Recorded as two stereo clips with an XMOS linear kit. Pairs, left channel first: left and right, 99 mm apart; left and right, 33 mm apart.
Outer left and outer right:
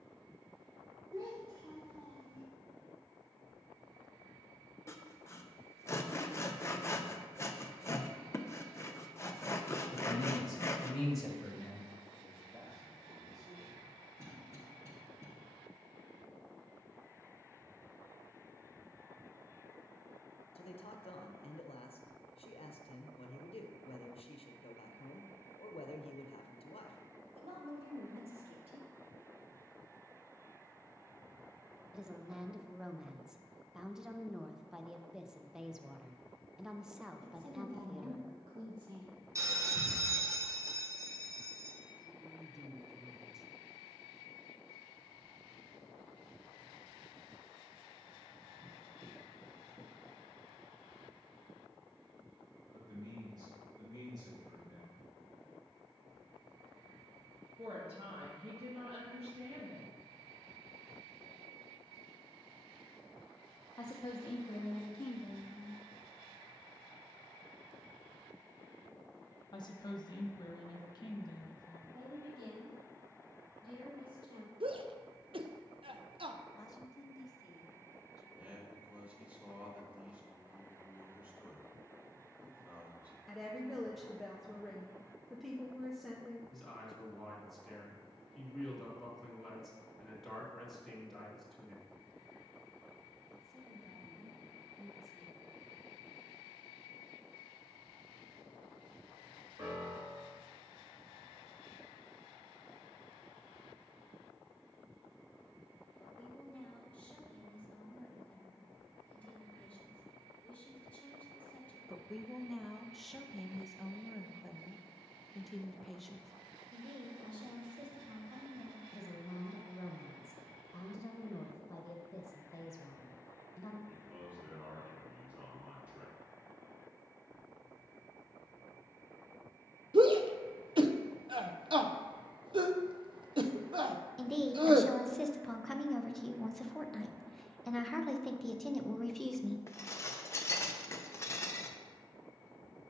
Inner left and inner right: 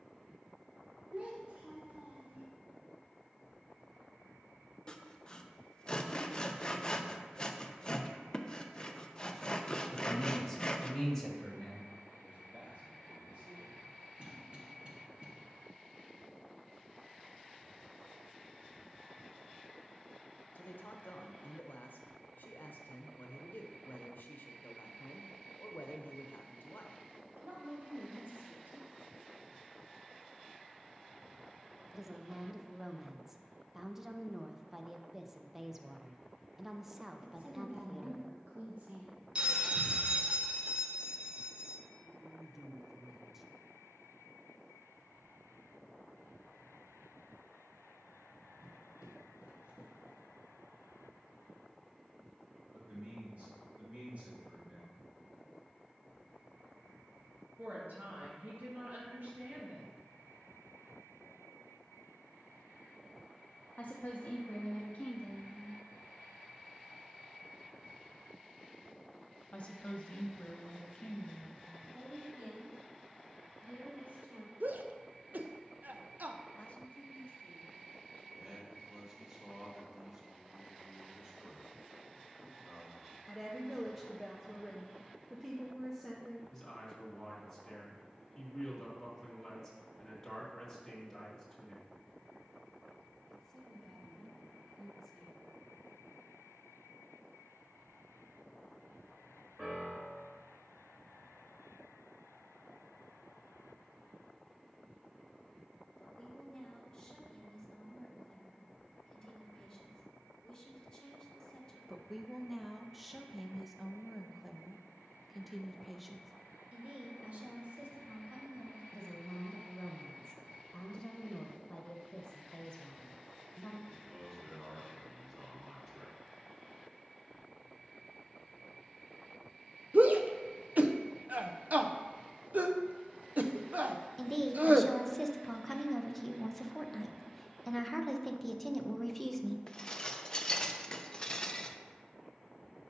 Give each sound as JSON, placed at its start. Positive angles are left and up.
{"t": 1.1, "sound": "a child speaking", "side_deg": -35, "distance_m": 1.9}
{"t": 4.9, "sound": "sawing", "side_deg": 25, "distance_m": 0.5}
{"t": 9.9, "sound": "a man speaking", "side_deg": 0, "distance_m": 2.0}
{"t": 12.2, "sound": "a man speaking", "side_deg": -40, "distance_m": 3.0}
{"t": 14.2, "sound": "a cough", "side_deg": -30, "distance_m": 1.5}
{"t": 20.6, "sound": "a man speaking", "side_deg": 75, "distance_m": 0.8}
{"t": 27.4, "sound": "a woman speaking", "side_deg": -80, "distance_m": 2.0}
{"t": 31.9, "sound": "a woman speaking", "side_deg": -5, "distance_m": 0.7}
{"t": 37.2, "sound": "a woman speaking", "side_deg": -50, "distance_m": 2.0}
{"t": 39.4, "sound": "a bell", "side_deg": -30, "distance_m": 0.8}
{"t": 42.0, "sound": "a man speaking", "side_deg": -5, "distance_m": 0.6}
{"t": 48.6, "sound": "footsteps", "side_deg": -25, "distance_m": 2.5}
{"t": 52.7, "sound": "a man speaking", "side_deg": -40, "distance_m": 3.0}
{"t": 57.6, "sound": "a woman speaking", "side_deg": -75, "distance_m": 1.9}
{"t": 63.8, "sound": "a woman speaking", "side_deg": 45, "distance_m": 0.7}
{"t": 69.5, "sound": "a woman speaking", "side_deg": 45, "distance_m": 1.1}
{"t": 71.9, "sound": "a woman speaking", "side_deg": -60, "distance_m": 3.5}
{"t": 74.6, "sound": "a shout", "side_deg": -60, "distance_m": 0.6}
{"t": 76.5, "sound": "a woman speaking", "side_deg": 40, "distance_m": 0.9}
{"t": 78.4, "sound": "a man speaking", "side_deg": -15, "distance_m": 1.7}
{"t": 83.3, "sound": "a woman speaking", "side_deg": 0, "distance_m": 0.6}
{"t": 86.5, "sound": "a man speaking", "side_deg": 0, "distance_m": 2.5}
{"t": 93.3, "sound": "a woman speaking", "side_deg": 0, "distance_m": 1.8}
{"t": 99.6, "sound": "a piano", "side_deg": -50, "distance_m": 2.5}
{"t": 106.0, "sound": "a woman speaking", "side_deg": 15, "distance_m": 1.9}
{"t": 111.9, "sound": "a woman speaking", "side_deg": 0, "distance_m": 0.6}
{"t": 116.7, "sound": "a woman speaking", "side_deg": -50, "distance_m": 1.7}
{"t": 118.9, "sound": "a woman speaking", "side_deg": 30, "distance_m": 1.2}
{"t": 123.9, "sound": "a man speaking", "side_deg": -15, "distance_m": 3.5}
{"t": 129.9, "sound": "a shout", "side_deg": -55, "distance_m": 0.5}
{"t": 134.2, "sound": "a woman speaking", "side_deg": 5, "distance_m": 0.6}
{"t": 139.7, "sound": "dishes clattering", "side_deg": 25, "distance_m": 0.5}